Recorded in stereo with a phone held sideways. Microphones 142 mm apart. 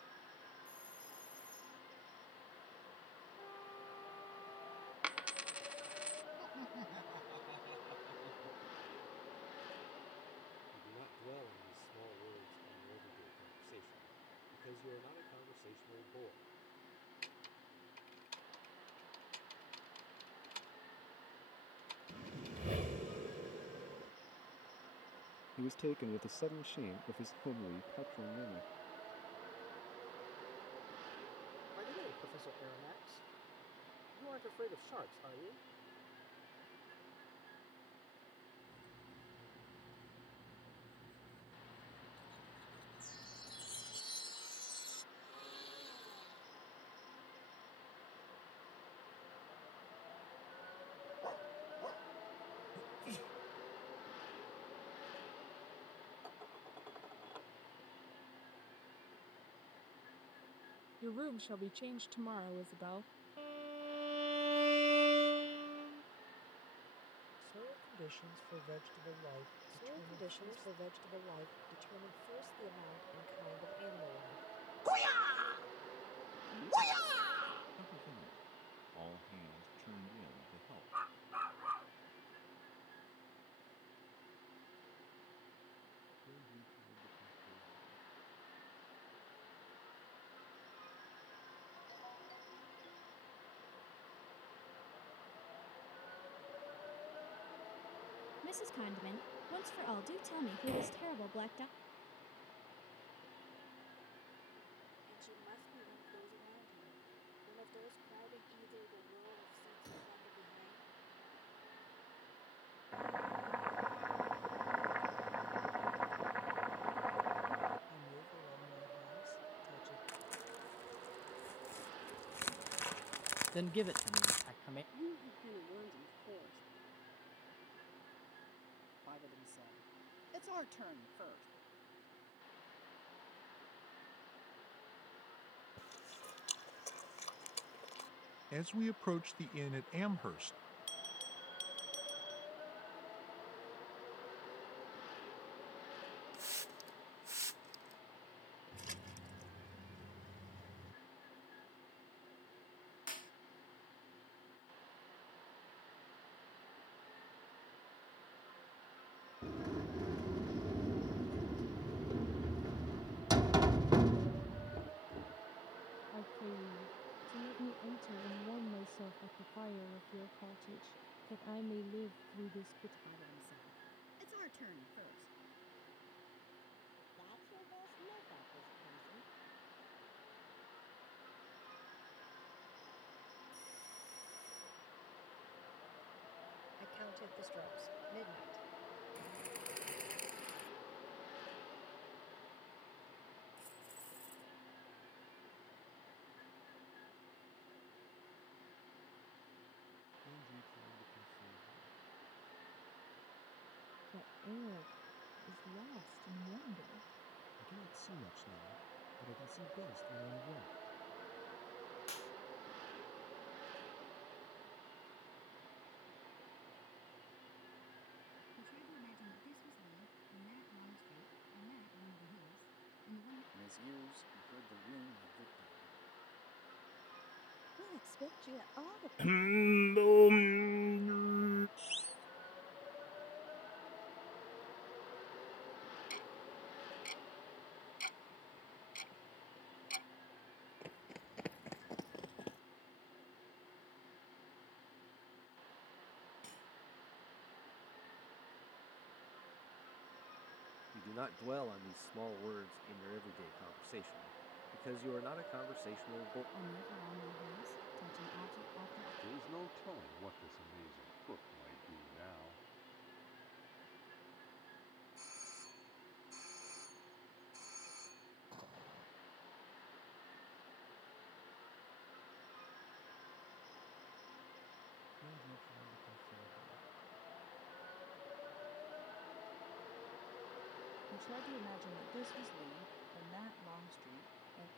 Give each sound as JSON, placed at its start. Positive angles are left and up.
{"t": 0.7, "sound": "a doorbell", "side_deg": -85}
{"t": 3.4, "sound": "a flute", "side_deg": 30}
{"t": 5.0, "sound": "a dropped coin", "side_deg": -10}
{"t": 6.4, "sound": "laughter", "side_deg": -35}
{"t": 10.7, "sound": "a man speaking", "side_deg": 65}
{"t": 17.2, "sound": "typing on a keyboard", "side_deg": -85}
{"t": 22.1, "sound": "a whoosh", "side_deg": -70}
{"t": 25.6, "sound": "a man speaking", "side_deg": 60}
{"t": 31.8, "sound": "a man speaking", "side_deg": -30}
{"t": 38.6, "sound": "cutlery clinking", "side_deg": -35}
{"t": 43.0, "sound": "a chime", "side_deg": 35}
{"t": 45.1, "sound": "a blender", "side_deg": 40}
{"t": 51.2, "sound": "a dog barking", "side_deg": 30}
{"t": 52.8, "sound": "a sneeze", "side_deg": 65}
{"t": 56.2, "sound": "dishes clattering", "side_deg": -10}
{"t": 61.0, "sound": "a woman speaking", "side_deg": -35}
{"t": 63.4, "sound": "a violin", "side_deg": -55}
{"t": 67.4, "sound": "a woman speaking", "side_deg": -80}
{"t": 69.7, "sound": "a woman speaking", "side_deg": -75}
{"t": 74.8, "sound": "a shout", "side_deg": -25}
{"t": 77.8, "sound": "a man speaking", "side_deg": -55}
{"t": 80.9, "sound": "a dog barking", "side_deg": -15}
{"t": 86.2, "sound": "a man speaking", "side_deg": -30}
{"t": 91.8, "sound": "a ringtone", "side_deg": 40}
{"t": 98.4, "sound": "a woman speaking", "side_deg": 55}
{"t": 100.7, "sound": "a gunshot", "side_deg": -55}
{"t": 105.1, "sound": "a woman speaking", "side_deg": -75}
{"t": 109.8, "sound": "a gunshot", "side_deg": 30}
{"t": 112.9, "sound": "boiling", "side_deg": -10}
{"t": 117.9, "sound": "a woman speaking", "side_deg": 45}
{"t": 120.1, "sound": "tearing paper", "side_deg": 15}
{"t": 123.5, "sound": "a man speaking", "side_deg": 10}
{"t": 124.9, "sound": "a woman speaking", "side_deg": -65}
{"t": 129.1, "sound": "a woman speaking", "side_deg": -55}
{"t": 135.8, "sound": "chewing", "side_deg": 55}
{"t": 138.5, "sound": "a man speaking", "side_deg": -5}
{"t": 140.9, "sound": "a bell", "side_deg": 75}
{"t": 146.3, "sound": "a hiss", "side_deg": -20}
{"t": 148.7, "sound": "a splash", "side_deg": -80}
{"t": 153.1, "sound": "a clap", "side_deg": 75}
{"t": 159.4, "sound": "a sliding door", "side_deg": -30}
{"t": 164.7, "sound": "knocking", "side_deg": -85}
{"t": 166.1, "sound": "a woman speaking", "side_deg": 30}
{"t": 173.1, "sound": "a woman speaking", "side_deg": -60}
{"t": 177.2, "sound": "a woman speaking", "side_deg": 40}
{"t": 183.5, "sound": "a doorbell", "side_deg": 55}
{"t": 186.8, "sound": "a woman speaking", "side_deg": -75}
{"t": 189.2, "sound": "a bird", "side_deg": -80}
{"t": 193.6, "sound": "keys jangling", "side_deg": -85}
{"t": 200.2, "sound": "a man speaking", "side_deg": 60}
{"t": 204.1, "sound": "a woman speaking", "side_deg": -45}
{"t": 207.6, "sound": "a man speaking", "side_deg": 50}
{"t": 212.1, "sound": "a clap", "side_deg": 50}
{"t": 218.6, "sound": "a woman speaking", "side_deg": 75}
{"t": 223.5, "sound": "a man speaking", "side_deg": -30}
{"t": 227.8, "sound": "a woman speaking", "side_deg": 5}
{"t": 229.2, "sound": "singing", "side_deg": 65}
{"t": 231.8, "sound": "a siren", "side_deg": 50}
{"t": 236.1, "sound": "ticking", "side_deg": 80}
{"t": 240.8, "sound": "running footsteps", "side_deg": -15}
{"t": 246.4, "sound": "cutlery clinking", "side_deg": -75}
{"t": 250.9, "sound": "a man speaking", "side_deg": -15}
{"t": 256.5, "sound": "a woman speaking", "side_deg": -25}
{"t": 259.2, "sound": "a man speaking", "side_deg": 5}
{"t": 265.2, "sound": "a doorbell", "side_deg": -25}
{"t": 268.5, "sound": "an explosion", "side_deg": -35}
{"t": 275.2, "sound": "a man speaking", "side_deg": -75}
{"t": 281.1, "sound": "a woman speaking", "side_deg": -30}